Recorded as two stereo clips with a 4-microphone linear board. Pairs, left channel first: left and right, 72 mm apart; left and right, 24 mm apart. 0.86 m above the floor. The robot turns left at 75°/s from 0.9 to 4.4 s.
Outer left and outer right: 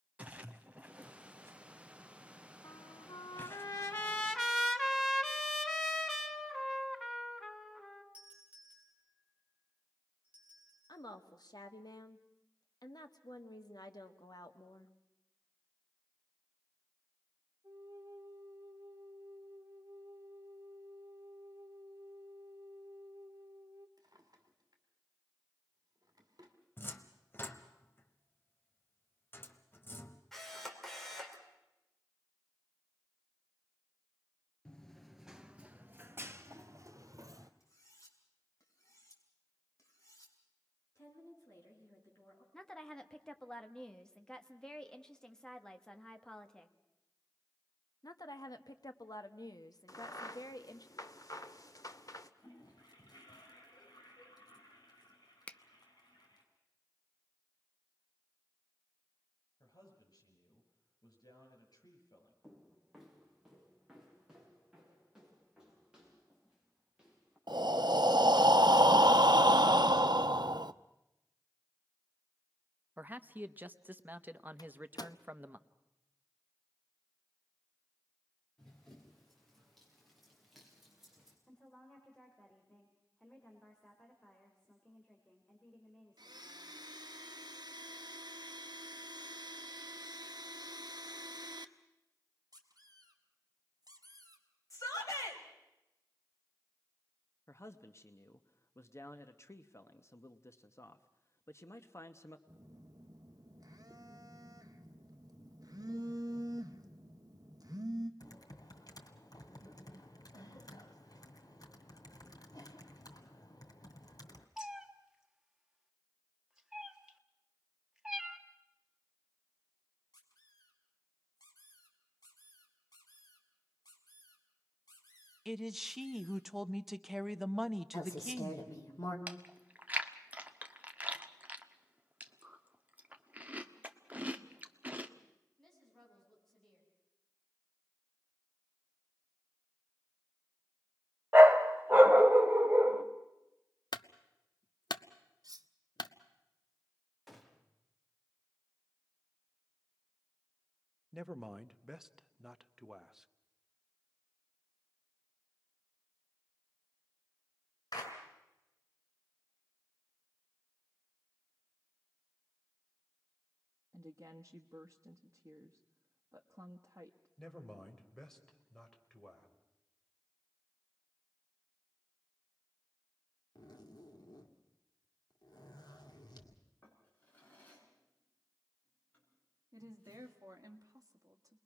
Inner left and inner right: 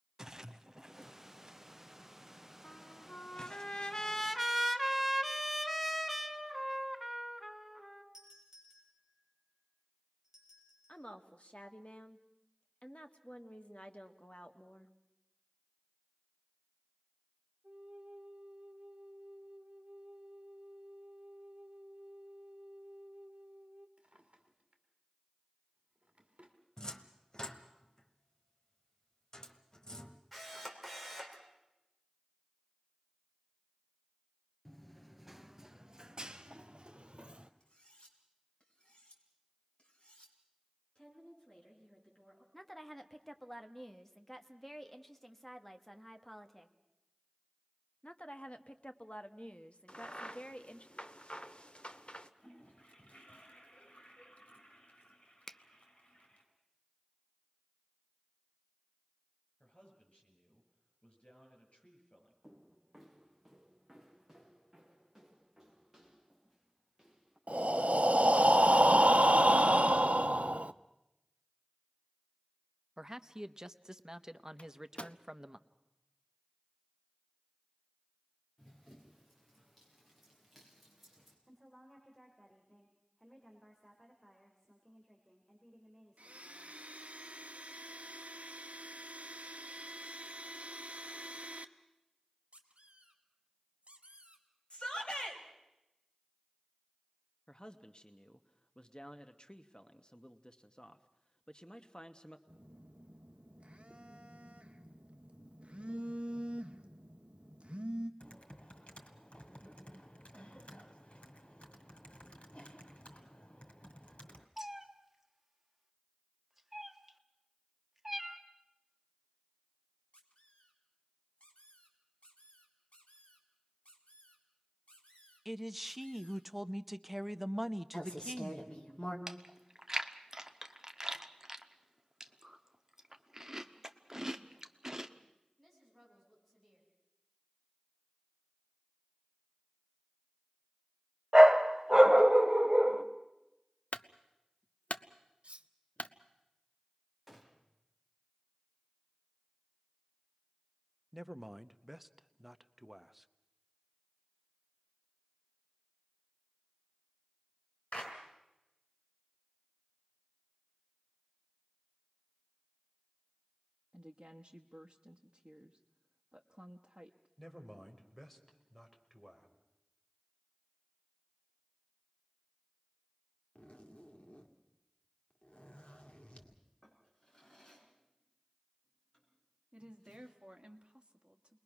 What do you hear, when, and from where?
0.2 s a splash: 20° right (ahead or behind), 0.8 m; by 3.6 s 35° left (ahead or behind), 0.8 m
2.6 s a trumpet: 135° left, 1.6 m; by 8.0 s 5° left, 1.6 m
8.1 s a doorbell: 15° right (ahead or behind), 7.5 m
10.9 s a woman speaking: 70° left (ahead or behind), 1.7 m
17.6 s a flute: 50° right (ahead or behind), 1.3 m
24.0 s a drawer: 60° right (ahead or behind), 2.5 m
26.8 s a cupboard door: 30° left (ahead or behind), 1.5 m
30.3 s a camera shutter: 5° left (ahead or behind), 3.5 m
34.6 s running footsteps: 10° left (ahead or behind), 1.0 m; by 37.5 s 55° right (ahead or behind), 1.6 m
37.6 s cutlery clinking: 50° left (ahead or behind), 4 m
41.0 s a woman speaking: 40° left (ahead or behind), 9.5 m
42.5 s a woman speaking: 10° left (ahead or behind), 1.5 m
48.0 s a woman speaking: 65° left (ahead or behind), 1.2 m
49.9 s a crack: 55° left (ahead or behind), 1.0 m
52.4 s a toilet flushing: 70° left (ahead or behind), 4.5 m
55.5 s a finger snap: 20° left (ahead or behind), 0.5 m
59.6 s a man speaking: 65° left (ahead or behind), 6.5 m
62.4 s footsteps: 5° right (ahead or behind), 3 m; by 67.4 s 10° right (ahead or behind), 7.5 m
67.5 s breathing: 90° right, 0.6 m
73.0 s a man speaking: 25° right (ahead or behind), 0.9 m
74.6 s a microwave: 65° left (ahead or behind), 0.7 m
78.6 s running footsteps: 10° left (ahead or behind), 6 m; by 81.4 s 5° right (ahead or behind), 5 m
81.5 s a woman speaking: 15° left (ahead or behind), 3.5 m
86.2 s a blender: 85° right, 1.0 m
92.5 s a squeak: 60° right (ahead or behind), 2.5 m
94.7 s a shout: 50° left (ahead or behind), 6 m
97.5 s a man speaking: 40° left (ahead or behind), 1.0 m
102.5 s a phone buzzing: 60° right (ahead or behind), 1.3 m
108.2 s typing on a keyboard: 60° left (ahead or behind), 1.9 m
114.6 s a cat meowing: 10° right (ahead or behind), 1.3 m
120.1 s a squeak: 65° left (ahead or behind), 4 m
125.5 s a man speaking: 5° right (ahead or behind), 0.6 m
127.9 s a woman speaking: 50° left (ahead or behind), 4 m
129.3 s chewing: 20° right (ahead or behind), 1.0 m
135.6 s a woman speaking: 10° left (ahead or behind), 6 m
141.3 s a dog barking: 30° right (ahead or behind), 1.4 m
143.9 s a clunk: 85° left, 0.7 m
145.4 s cutlery clinking: 65° right (ahead or behind), 0.7 m
147.3 s a gunshot: centre (ahead or behind), 2 m
151.1 s a man speaking: 5° right (ahead or behind), 0.7 m
157.9 s a clap: 70° left (ahead or behind), 5.5 m
163.9 s a woman speaking: 45° right (ahead or behind), 1.0 m
167.4 s a man speaking: 10° left (ahead or behind), 3 m
173.6 s a zipper: 75° left (ahead or behind), 2 m
176.8 s a drawer: 25° left (ahead or behind), 5 m
179.7 s a woman speaking: 50° right (ahead or behind), 2.0 m